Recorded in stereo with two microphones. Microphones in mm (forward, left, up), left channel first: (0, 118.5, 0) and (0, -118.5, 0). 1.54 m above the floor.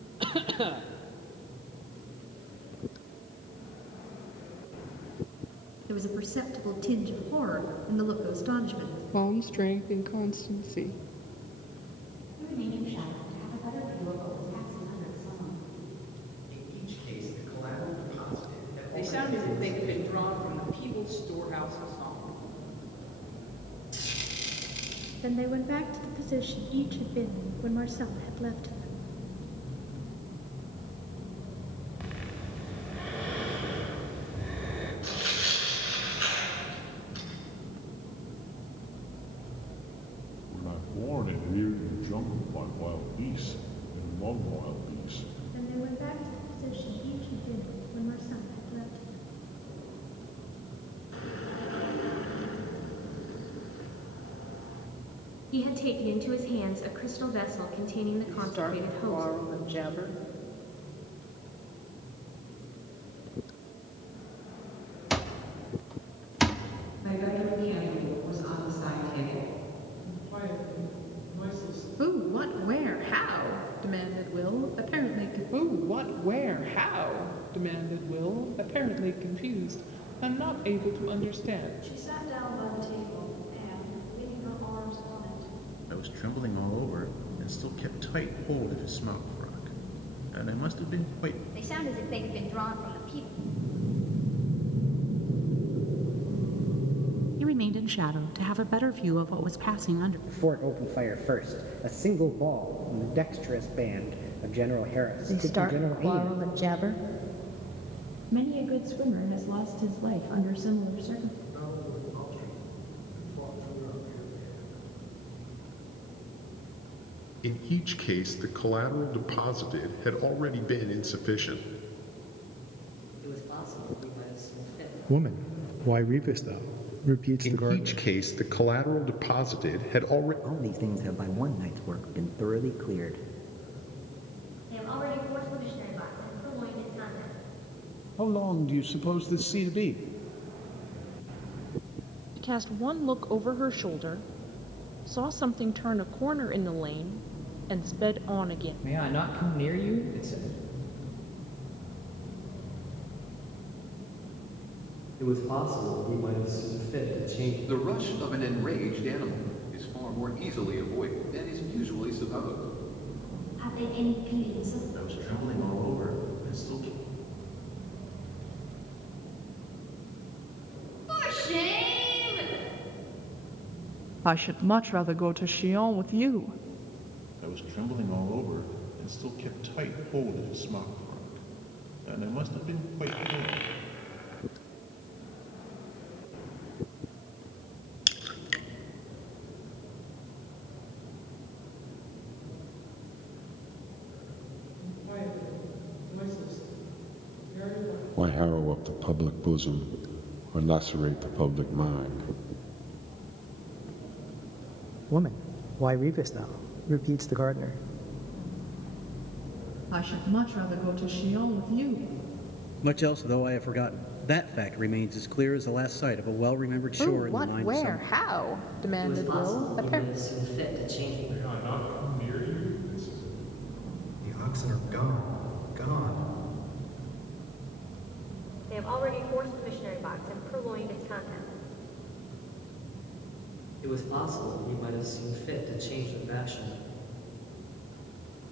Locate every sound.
0.2 s a cough: 20° right (ahead or behind), 1.1 m
5.9 s a woman speaking: 75° right (ahead or behind), 3 m
9.1 s a woman speaking: 35° left (ahead or behind), 0.7 m
12.4 s a woman speaking: 40° left (ahead or behind), 9.5 m
16.5 s a man speaking: 60° left (ahead or behind), 9.5 m
18.9 s a woman speaking: 55° left (ahead or behind), 4.5 m
23.9 s frying: 50° left (ahead or behind), 2.5 m
25.2 s a woman speaking: 50° right (ahead or behind), 2 m
32.0 s breathing: 5° left (ahead or behind), 5.5 m
35.0 s tearing paper: 65° left (ahead or behind), 8 m
40.5 s a man speaking: 25° left (ahead or behind), 2.5 m
45.5 s a woman speaking: 60° left (ahead or behind), 2.5 m
51.1 s a whoosh: 65° left (ahead or behind), 1.5 m
55.5 s a woman speaking: 85° left, 2.5 m
58.3 s a woman speaking: 10° left (ahead or behind), 3.5 m
65.1 s an alarm clock: centre (ahead or behind), 1.3 m
67.0 s a woman speaking: 80° left, 7 m
70.0 s a woman speaking: 75° left (ahead or behind), 8.5 m
72.0 s a woman speaking: 65° right (ahead or behind), 2 m
75.5 s a woman speaking: 30° right (ahead or behind), 1.8 m
81.8 s a woman speaking: 65° left (ahead or behind), 6 m
85.9 s a man speaking: 55° left (ahead or behind), 1.6 m
91.5 s a woman speaking: 5° left (ahead or behind), 3.5 m
93.4 s breathing: 70° right (ahead or behind), 3 m
97.4 s a woman speaking: 75° right (ahead or behind), 0.8 m
100.3 s a man speaking: 40° right (ahead or behind), 1.0 m
105.3 s a woman speaking: 15° right (ahead or behind), 1.6 m
108.3 s a woman speaking: 80° right, 1.5 m
111.4 s a man speaking: 85° left, 5 m
117.4 s a man speaking: 65° left (ahead or behind), 1.3 m
123.2 s a man speaking: 45° left (ahead or behind), 4 m
125.1 s a man speaking: 40° right (ahead or behind), 0.8 m
127.4 s a man speaking: 45° left (ahead or behind), 1.0 m
130.4 s a man speaking: 10° right (ahead or behind), 1.3 m
134.7 s a woman speaking: 60° left (ahead or behind), 8.5 m
138.2 s a man speaking: 25° left (ahead or behind), 1.0 m
142.4 s a woman speaking: 20° right (ahead or behind), 0.6 m
148.8 s a man speaking: 35° left (ahead or behind), 1.7 m
155.2 s a man speaking: 10° left (ahead or behind), 4 m
157.7 s a man speaking: 5° left (ahead or behind), 4.5 m
163.6 s a woman speaking: 85° left, 9.5 m
164.9 s a man speaking: 70° left (ahead or behind), 7.5 m
171.1 s a shout: 15° left (ahead or behind), 6.5 m
174.2 s a woman speaking: 10° right (ahead or behind), 0.5 m
177.4 s a man speaking: 30° right (ahead or behind), 2.5 m
183.1 s a dropped coin: 10° left (ahead or behind), 2 m
188.1 s a crack: 60° left (ahead or behind), 0.6 m
194.8 s a woman speaking: 45° left (ahead or behind), 6.5 m
198.2 s a man speaking: 25° right (ahead or behind), 1.0 m
205.1 s a man speaking: 15° right (ahead or behind), 0.6 m
209.9 s a woman speaking: 70° right (ahead or behind), 1.7 m
212.8 s a man speaking: 45° left (ahead or behind), 0.6 m
217.0 s a woman speaking: 15° left (ahead or behind), 0.8 m
219.0 s a man speaking: 75° left (ahead or behind), 5.5 m
221.3 s a man speaking: 25° left (ahead or behind), 8.5 m
224.2 s a man speaking: 50° right (ahead or behind), 5.5 m
228.7 s a woman speaking: 10° left (ahead or behind), 6 m
233.8 s a man speaking: 55° left (ahead or behind), 4.5 m